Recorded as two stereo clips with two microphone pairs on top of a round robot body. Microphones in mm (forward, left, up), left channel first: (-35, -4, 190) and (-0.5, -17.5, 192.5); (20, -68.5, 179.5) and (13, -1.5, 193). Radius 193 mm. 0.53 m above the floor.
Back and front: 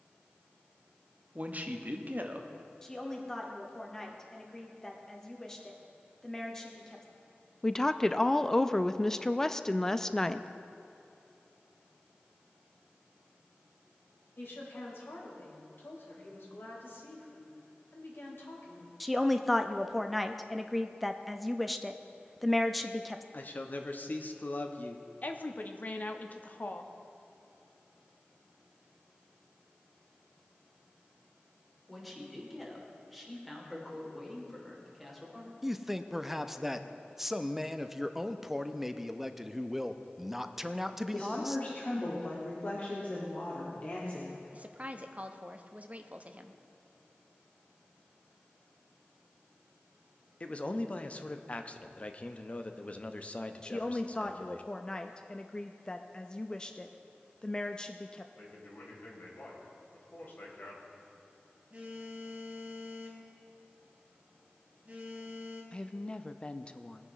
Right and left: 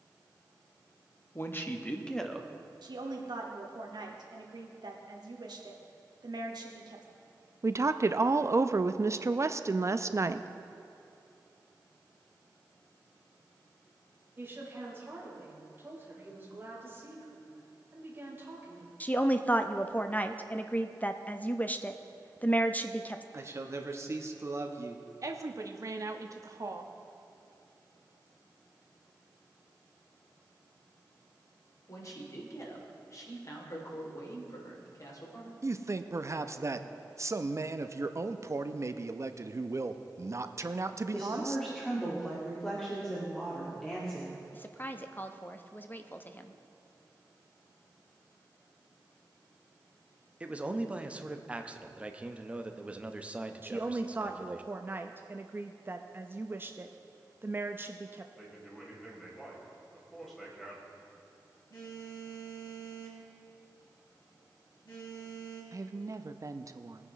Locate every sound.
1.4 s a man speaking: 60° right, 1.5 m; by 2.5 s 5° right, 1.3 m
2.8 s a woman speaking: 85° left, 1.7 m
7.6 s a woman speaking: 105° left, 0.6 m
14.4 s a woman speaking: 160° left, 3.5 m
19.0 s a woman speaking: 115° right, 0.8 m
23.3 s a man speaking: 145° left, 1.1 m
25.2 s a woman speaking: 135° left, 1.1 m
31.9 s a man speaking: 110° right, 2.5 m
35.6 s a man speaking: 65° left, 0.8 m
41.1 s a woman speaking: 155° right, 1.9 m
44.5 s a woman speaking: 60° right, 1.0 m
50.4 s a man speaking: 175° left, 1.1 m
53.6 s a woman speaking: 140° left, 0.8 m
58.4 s a man speaking: 170° right, 3 m
61.7 s a phone buzzing: 75° right, 3.5 m
65.7 s a woman speaking: 120° left, 0.7 m